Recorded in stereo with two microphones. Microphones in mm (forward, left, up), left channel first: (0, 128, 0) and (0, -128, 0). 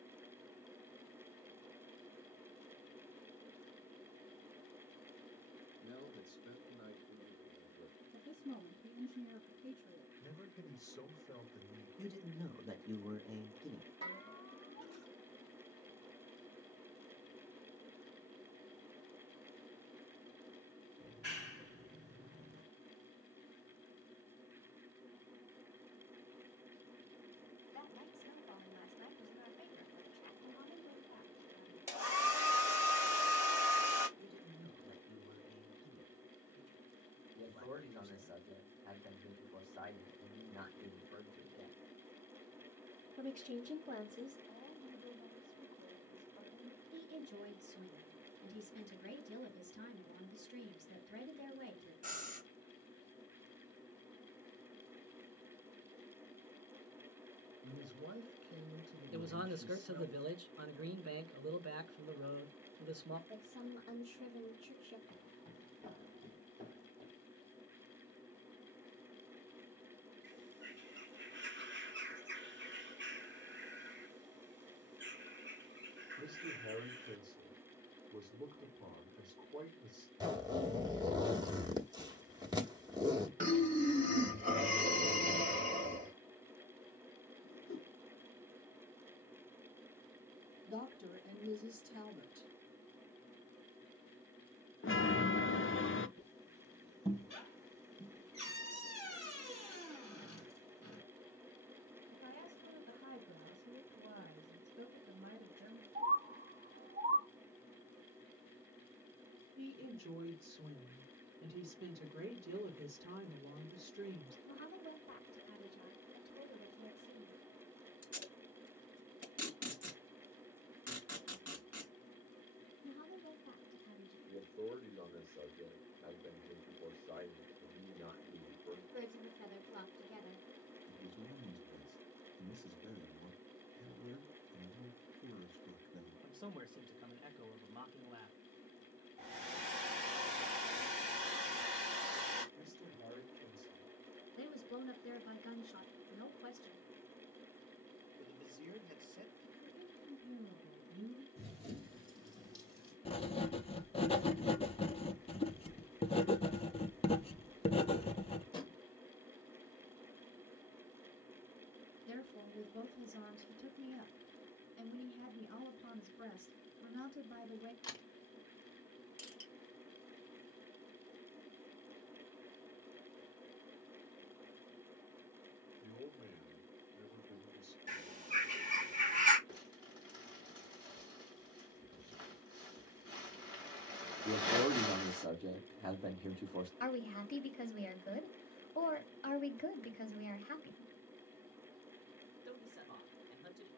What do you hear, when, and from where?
5.8 s a man speaking: 55° right (ahead or behind), 1.8 m; by 8.0 s 45° right (ahead or behind), 3.5 m
8.1 s a woman speaking: 50° right (ahead or behind), 2.5 m
10.2 s a man speaking: 15° left (ahead or behind), 1.0 m
12.0 s a man speaking: 15° right (ahead or behind), 0.8 m
14.0 s a bell: 25° right (ahead or behind), 3.5 m
21.0 s a clap: 45° right (ahead or behind), 2 m
27.7 s a woman speaking: 25° right (ahead or behind), 4.5 m
30.4 s a woman speaking: 40° right (ahead or behind), 2.5 m
31.9 s a hair dryer: 10° right (ahead or behind), 1.6 m
34.2 s a man speaking: 25° right (ahead or behind), 2.5 m
37.4 s a man speaking: 25° right (ahead or behind), 3 m
43.2 s a woman speaking: 30° right (ahead or behind), 1.4 m
44.5 s a woman speaking: 35° right (ahead or behind), 3.5 m
46.9 s a woman speaking: 45° right (ahead or behind), 2.5 m
52.0 s breathing: 35° right (ahead or behind), 0.7 m
57.6 s a man speaking: 80° right, 0.9 m
59.1 s a man speaking: 75° right (ahead or behind), 0.8 m
63.3 s a woman speaking: 25° right (ahead or behind), 1.5 m
65.1 s footsteps: 30° right (ahead or behind), 3 m; by 67.1 s 25° right (ahead or behind), 2.0 m
70.2 s a bird: 50° right (ahead or behind), 0.6 m
76.2 s a man speaking: 15° right (ahead or behind), 1.4 m
80.2 s a zipper: 15° right (ahead or behind), 0.9 m
83.4 s breathing: 35° right (ahead or behind), 1.4 m
87.4 s a whoosh: 60° left (ahead or behind), 1.0 m
90.7 s a woman speaking: 35° right (ahead or behind), 4.5 m
94.8 s a chime: 55° left (ahead or behind), 0.5 m
96.2 s a squeak: 25° right (ahead or behind), 4 m
102.1 s a woman speaking: 80° right, 1.0 m
106.0 s a bird: 35° right (ahead or behind), 0.7 m
109.6 s a woman speaking: 45° right (ahead or behind), 3.5 m
114.5 s a woman speaking: 40° right (ahead or behind), 2.5 m
118.0 s tape being pulled: 35° right (ahead or behind), 4 m
122.8 s a woman speaking: 50° right (ahead or behind), 2 m
124.3 s a man speaking: 45° right (ahead or behind), 4 m
128.9 s a woman speaking: 50° right (ahead or behind), 1.2 m
130.9 s a man speaking: 50° right (ahead or behind), 1.9 m
136.2 s a man speaking: 20° right (ahead or behind), 0.7 m
139.2 s a hair dryer: 25° right (ahead or behind), 3 m
142.6 s a man speaking: 25° right (ahead or behind), 4 m
144.4 s a woman speaking: 65° left (ahead or behind), 0.7 m
148.2 s a man speaking: 35° right (ahead or behind), 1.1 m
149.6 s a woman speaking: 50° right (ahead or behind), 1.9 m
151.4 s running footsteps: 25° right (ahead or behind), 1.5 m; by 152.9 s 10° right (ahead or behind), 2.0 m
153.1 s writing: 25° left (ahead or behind), 0.5 m
158.5 s a drawer: 20° left (ahead or behind), 0.8 m
162.1 s a woman speaking: 50° right (ahead or behind), 2 m
167.8 s a camera shutter: 15° left (ahead or behind), 1.0 m
169.2 s crushing: 35° right (ahead or behind), 2.5 m
175.8 s a man speaking: 10° right (ahead or behind), 1.4 m
177.9 s a bird: 30° right (ahead or behind), 0.9 m
179.5 s crumpling: 20° right (ahead or behind), 2 m
184.2 s a man speaking: 20° right (ahead or behind), 1.2 m
186.8 s a woman speaking: 35° left (ahead or behind), 0.9 m
192.4 s a man speaking: 45° right (ahead or behind), 1.6 m